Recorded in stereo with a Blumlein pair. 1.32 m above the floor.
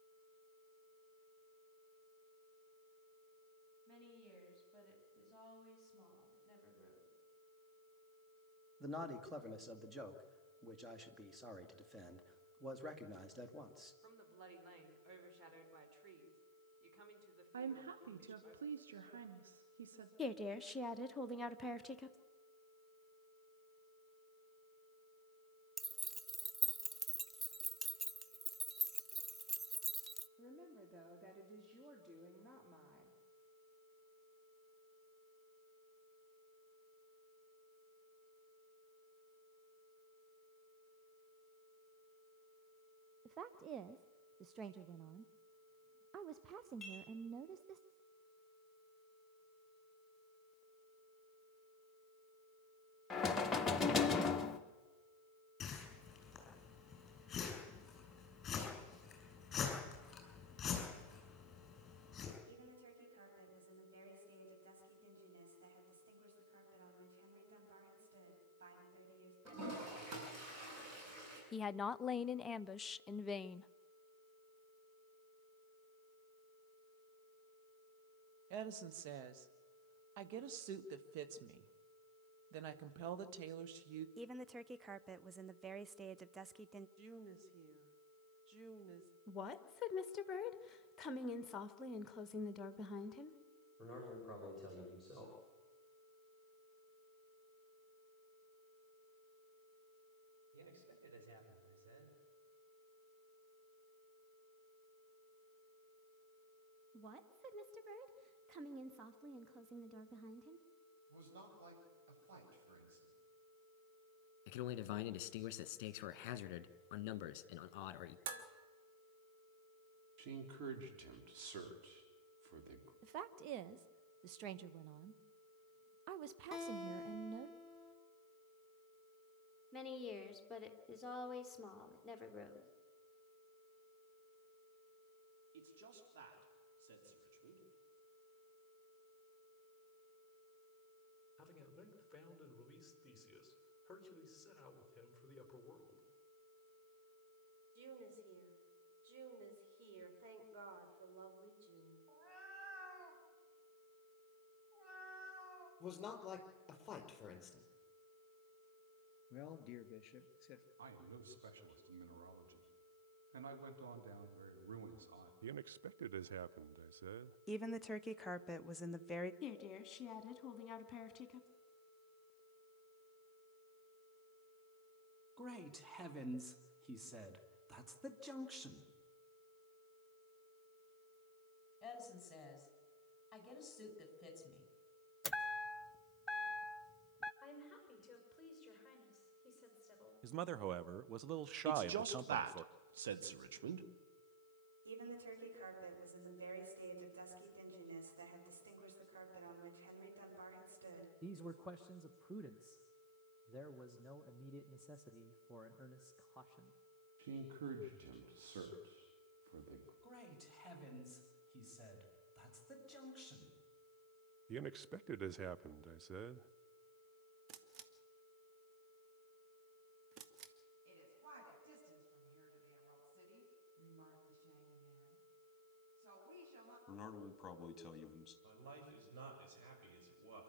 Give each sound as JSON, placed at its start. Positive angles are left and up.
{"t": 3.9, "sound": "a woman speaking", "azimuth_deg": -20, "distance_m": 8.5}
{"t": 8.8, "sound": "a man speaking", "azimuth_deg": -10, "distance_m": 2.5}
{"t": 14.0, "sound": "a woman speaking", "azimuth_deg": -35, "distance_m": 4.5}
{"t": 17.5, "sound": "a woman speaking", "azimuth_deg": -65, "distance_m": 1.3}
{"t": 20.2, "sound": "a woman speaking", "azimuth_deg": 0, "distance_m": 1.5}
{"t": 25.8, "sound": "keys jangling", "azimuth_deg": -5, "distance_m": 0.6}
{"t": 30.4, "sound": "a woman speaking", "azimuth_deg": -20, "distance_m": 3.0}
{"t": 43.2, "sound": "a woman speaking", "azimuth_deg": -30, "distance_m": 0.8}
{"t": 46.8, "sound": "dishes clattering", "azimuth_deg": 10, "distance_m": 8.5}
{"t": 53.1, "sound": "knocking", "azimuth_deg": 15, "distance_m": 1.3}
{"t": 55.6, "sound": "a whoosh", "azimuth_deg": 20, "distance_m": 6.0}
{"t": 62.5, "sound": "a woman speaking", "azimuth_deg": -65, "distance_m": 7.5}
{"t": 69.5, "sound": "a toilet flushing", "azimuth_deg": -30, "distance_m": 8.0}
{"t": 71.5, "sound": "a woman speaking", "azimuth_deg": 15, "distance_m": 0.6}
{"t": 78.5, "sound": "a woman speaking", "azimuth_deg": -45, "distance_m": 1.4}
{"t": 84.2, "sound": "a woman speaking", "azimuth_deg": -15, "distance_m": 0.7}
{"t": 87.0, "sound": "a woman speaking", "azimuth_deg": -30, "distance_m": 1.9}
{"t": 89.3, "sound": "a woman speaking", "azimuth_deg": 20, "distance_m": 1.7}
{"t": 93.8, "sound": "a man speaking", "azimuth_deg": -5, "distance_m": 5.5}
{"t": 100.5, "sound": "a man speaking", "azimuth_deg": -65, "distance_m": 5.5}
{"t": 106.9, "sound": "a woman speaking", "azimuth_deg": -25, "distance_m": 1.6}
{"t": 111.1, "sound": "a man speaking", "azimuth_deg": -55, "distance_m": 9.0}
{"t": 114.5, "sound": "a man speaking", "azimuth_deg": 45, "distance_m": 1.5}
{"t": 118.3, "sound": "dishes clattering", "azimuth_deg": -50, "distance_m": 1.9}
{"t": 120.2, "sound": "a man speaking", "azimuth_deg": -40, "distance_m": 4.0}
{"t": 123.0, "sound": "a woman speaking", "azimuth_deg": -40, "distance_m": 1.2}
{"t": 126.5, "sound": "a guitar", "azimuth_deg": -10, "distance_m": 4.0}
{"t": 129.7, "sound": "a woman speaking", "azimuth_deg": 5, "distance_m": 3.0}
{"t": 135.5, "sound": "a man speaking", "azimuth_deg": -55, "distance_m": 4.0}
{"t": 141.4, "sound": "a man speaking", "azimuth_deg": 5, "distance_m": 4.0}
{"t": 147.8, "sound": "a woman speaking", "azimuth_deg": -45, "distance_m": 5.0}
{"t": 152.1, "sound": "a cat meowing", "azimuth_deg": -25, "distance_m": 4.5}
{"t": 155.8, "sound": "a man speaking", "azimuth_deg": 25, "distance_m": 5.0}
{"t": 159.3, "sound": "a man speaking", "azimuth_deg": 35, "distance_m": 2.0}
{"t": 160.8, "sound": "a man speaking", "azimuth_deg": -65, "distance_m": 2.5}
{"t": 165.4, "sound": "a man speaking", "azimuth_deg": -60, "distance_m": 0.6}
{"t": 167.5, "sound": "a woman speaking", "azimuth_deg": 5, "distance_m": 1.0}
{"t": 169.4, "sound": "a woman speaking", "azimuth_deg": 30, "distance_m": 2.5}
{"t": 175.4, "sound": "a man speaking", "azimuth_deg": -15, "distance_m": 2.0}
{"t": 181.8, "sound": "a woman speaking", "azimuth_deg": 15, "distance_m": 6.0}
{"t": 185.2, "sound": "a chime", "azimuth_deg": 0, "distance_m": 0.6}
{"t": 187.4, "sound": "a woman speaking", "azimuth_deg": 5, "distance_m": 6.0}
{"t": 190.2, "sound": "a man speaking", "azimuth_deg": -35, "distance_m": 0.8}
{"t": 191.7, "sound": "a man speaking", "azimuth_deg": -60, "distance_m": 1.4}
{"t": 194.8, "sound": "a woman speaking", "azimuth_deg": -70, "distance_m": 5.0}
{"t": 201.2, "sound": "a man speaking", "azimuth_deg": -5, "distance_m": 1.4}
{"t": 207.2, "sound": "a man speaking", "azimuth_deg": -55, "distance_m": 2.5}
{"t": 210.0, "sound": "a man speaking", "azimuth_deg": -10, "distance_m": 6.0}
{"t": 214.5, "sound": "a man speaking", "azimuth_deg": -25, "distance_m": 0.8}
{"t": 217.5, "sound": "a camera shutter", "azimuth_deg": -35, "distance_m": 1.3}
{"t": 220.8, "sound": "a woman speaking", "azimuth_deg": -55, "distance_m": 9.5}
{"t": 226.9, "sound": "a man speaking", "azimuth_deg": 25, "distance_m": 3.0}
{"t": 228.4, "sound": "a man speaking", "azimuth_deg": -50, "distance_m": 7.5}